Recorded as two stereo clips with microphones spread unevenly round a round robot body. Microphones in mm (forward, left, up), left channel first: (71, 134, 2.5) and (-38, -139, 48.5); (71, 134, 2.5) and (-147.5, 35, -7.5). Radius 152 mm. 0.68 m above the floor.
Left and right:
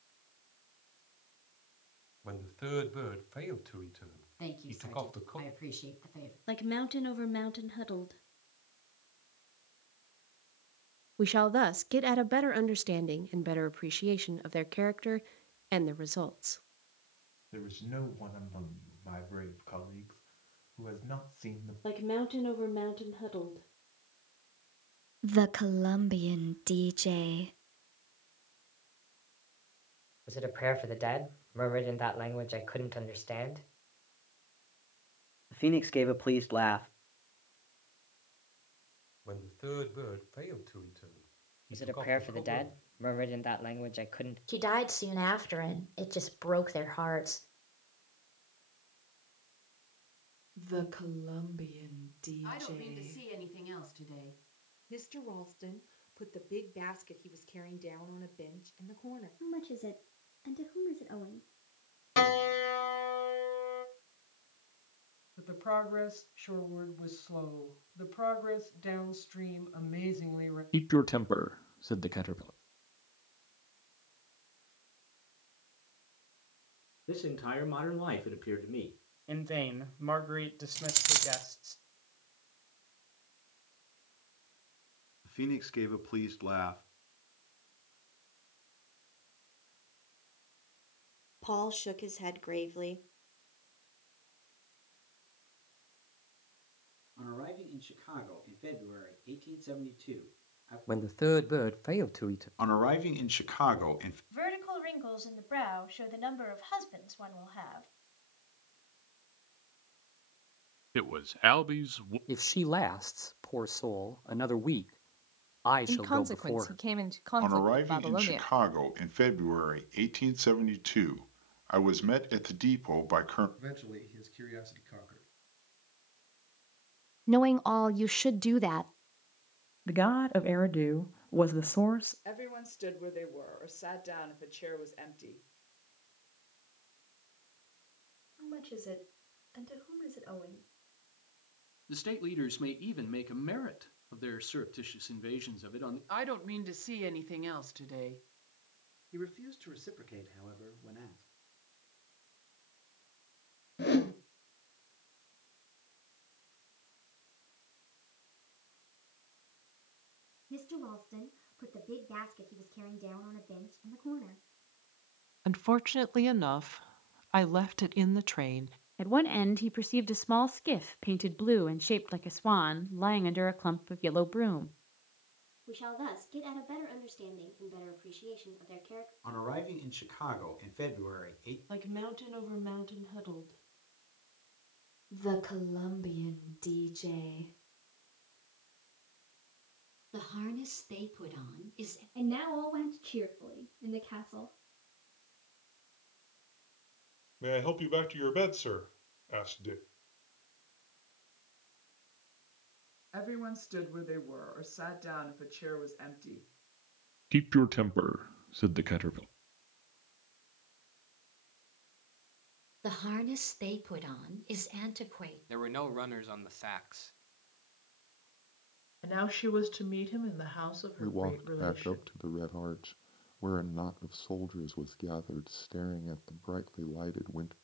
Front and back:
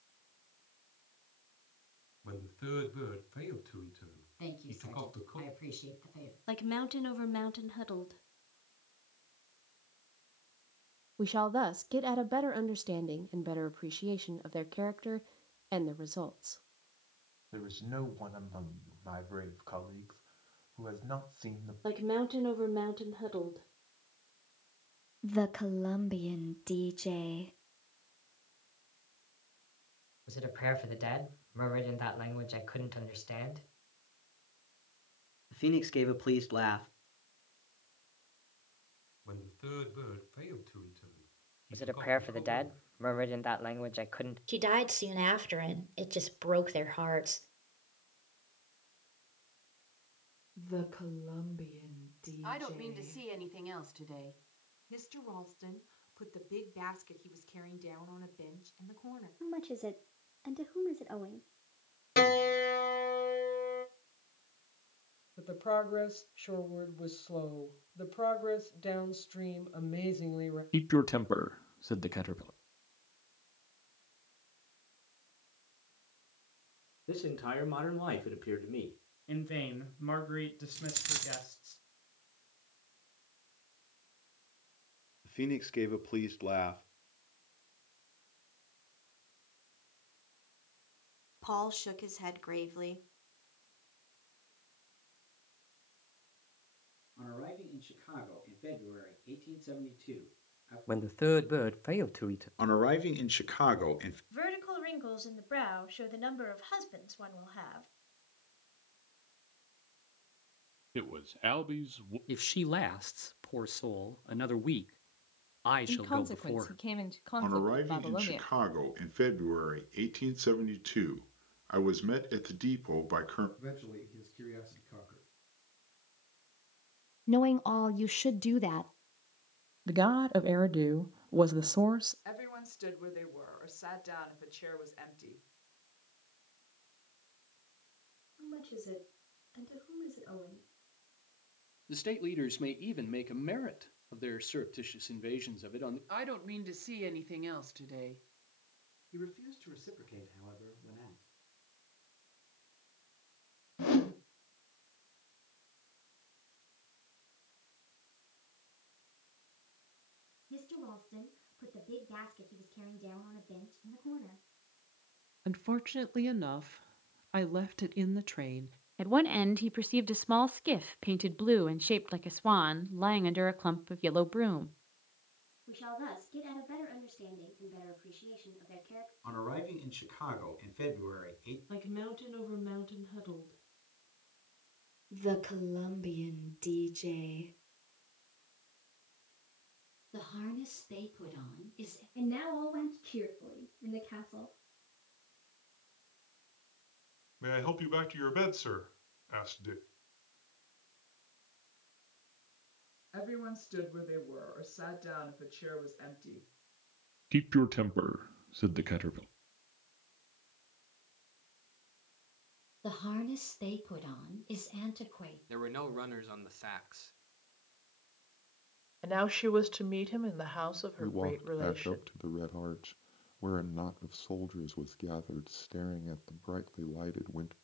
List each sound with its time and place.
2.2 s a man speaking: 20° right, 4 m
4.4 s a woman speaking: 15° right, 7 m
6.5 s a woman speaking: 25° left, 1.5 m
11.2 s a woman speaking: 120° right, 0.5 m
17.5 s a man speaking: 135° left, 4 m
21.8 s a woman speaking: 135° left, 2 m
25.2 s a woman speaking: 65° right, 0.7 m
30.3 s a man speaking: 10° right, 3.5 m
35.5 s a man speaking: 10° right, 1.3 m
39.2 s a man speaking: 10° right, 4 m
41.7 s a man speaking: 105° left, 1.1 m
44.5 s a woman speaking: 145° left, 2 m
50.6 s a woman speaking: 60° right, 2.5 m
52.4 s a woman speaking: 120° left, 5 m
54.9 s a woman speaking: 10° left, 2.5 m
59.4 s a woman speaking: 120° left, 1.6 m
62.2 s a piano: 75° left, 3.5 m
65.4 s a woman speaking: 90° left, 3.5 m
70.7 s a man speaking: 85° left, 0.7 m
77.1 s a man speaking: 35° left, 1.6 m
79.3 s a man speaking: 30° right, 2.5 m
80.8 s a dropped coin: 100° right, 1.0 m
85.2 s a man speaking: 80° left, 1.5 m
91.4 s a woman speaking: 5° left, 1.6 m
97.2 s a man speaking: 40° right, 8 m
100.9 s a man speaking: 95° left, 0.8 m
102.6 s a man speaking: 65° left, 1.5 m
104.3 s a woman speaking: 50° left, 3 m
111.0 s a man speaking: 105° right, 0.6 m
112.3 s a man speaking: 5° left, 0.6 m
115.9 s a woman speaking: 30° right, 0.6 m
117.4 s a man speaking: 120° right, 1.4 m
123.6 s a man speaking: 60° right, 6.5 m
127.3 s a woman speaking: straight ahead, 0.5 m
129.9 s a woman speaking: 140° left, 1.0 m
132.2 s a woman speaking: 5° left, 2.5 m
138.4 s a woman speaking: 25° right, 9.5 m
141.9 s a man speaking: 75° left, 1.7 m
146.1 s a woman speaking: 155° right, 1.4 m
149.1 s a man speaking: 25° right, 8 m
153.8 s a whoosh: 15° left, 1.8 m
160.5 s a woman speaking: 25° right, 9 m
165.4 s a woman speaking: 120° right, 0.6 m
169.0 s a woman speaking: 130° left, 0.7 m
175.7 s a woman speaking: 40° right, 8.5 m
179.2 s a man speaking: 10° right, 6 m
181.7 s a woman speaking: 35° right, 7.5 m
185.1 s a woman speaking: 145° left, 6.5 m
190.1 s a woman speaking: 40° right, 8 m
192.2 s a woman speaking: 35° right, 6.5 m
197.4 s a man speaking: 5° left, 2 m
203.1 s a woman speaking: 30° right, 9 m
207.3 s a man speaking: 165° right, 0.6 m
212.8 s a woman speaking: 50° right, 3.5 m
215.5 s a man speaking: 140° right, 1.4 m
219.0 s a woman speaking: 120° left, 2.5 m
221.0 s a man speaking: 60° left, 0.6 m